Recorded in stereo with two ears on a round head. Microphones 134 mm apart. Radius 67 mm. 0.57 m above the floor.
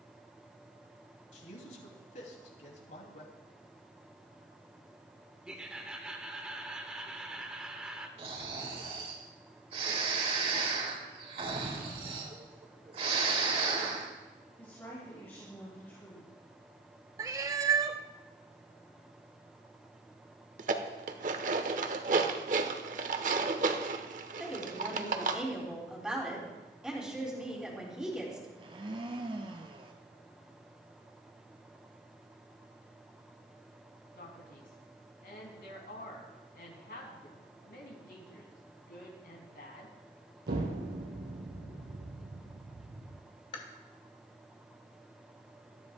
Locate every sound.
1.3 s a man speaking: 55° left (ahead or behind), 3.5 m
5.5 s laughter: 5° right (ahead or behind), 1.4 m
8.2 s snoring: 45° right (ahead or behind), 3 m
14.6 s a woman speaking: 15° left (ahead or behind), 3 m
17.2 s a cat meowing: 25° right (ahead or behind), 0.7 m
20.6 s dishes clattering: 60° right (ahead or behind), 1.1 m
24.4 s a woman speaking: centre (ahead or behind), 3.5 m
28.6 s a blender: 35° right (ahead or behind), 1.6 m
34.1 s a man speaking: 70° left (ahead or behind), 4 m
40.5 s an explosion: 85° right, 3 m
43.5 s chewing: 40° left (ahead or behind), 1.8 m